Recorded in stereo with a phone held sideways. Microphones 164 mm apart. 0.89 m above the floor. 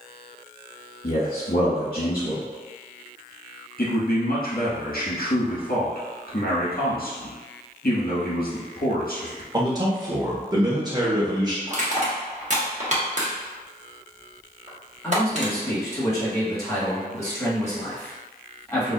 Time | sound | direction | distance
1.0 | a man speaking | 70° left (ahead or behind) | 1.6 m
3.8 | a man speaking | 65° left (ahead or behind) | 1.5 m
9.5 | a man speaking | 25° right (ahead or behind) | 1.2 m
11.7 | crushing | 45° right (ahead or behind) | 1.1 m
15.0 | a man speaking | 20° left (ahead or behind) | 1.7 m